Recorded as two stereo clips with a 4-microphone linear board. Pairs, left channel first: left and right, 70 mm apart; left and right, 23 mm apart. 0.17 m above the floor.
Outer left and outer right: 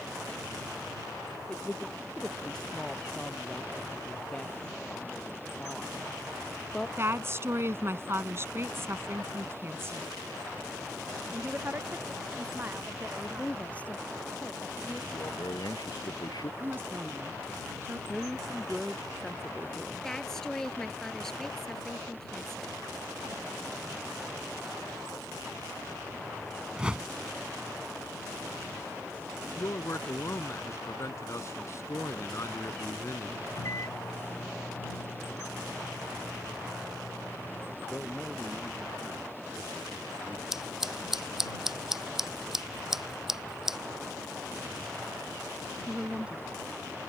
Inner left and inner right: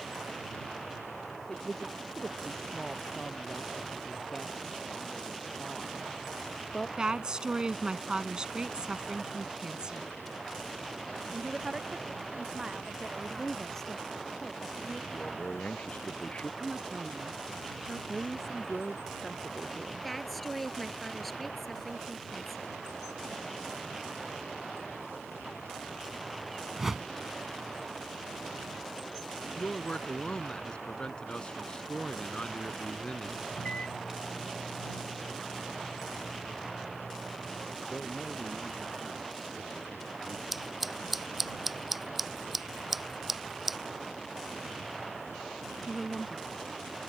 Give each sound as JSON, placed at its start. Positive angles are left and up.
{"t": 1.5, "sound": "a woman speaking", "side_deg": 10}
{"t": 7.0, "sound": "a woman speaking", "side_deg": -40}
{"t": 11.3, "sound": "a woman speaking", "side_deg": -30}
{"t": 13.2, "sound": "a woman speaking", "side_deg": 20}
{"t": 15.1, "sound": "a man speaking", "side_deg": 75}
{"t": 16.6, "sound": "a woman speaking", "side_deg": -35}
{"t": 18.1, "sound": "a woman speaking", "side_deg": -5}
{"t": 20.0, "sound": "a woman speaking", "side_deg": 5}
{"t": 26.8, "sound": "a whoosh", "side_deg": -15}
{"t": 29.6, "sound": "a man speaking", "side_deg": 45}
{"t": 33.5, "sound": "a microwave", "side_deg": 45}
{"t": 37.9, "sound": "a man speaking", "side_deg": 15}
{"t": 40.5, "sound": "scissors", "side_deg": -5}
{"t": 45.9, "sound": "a woman speaking", "side_deg": -20}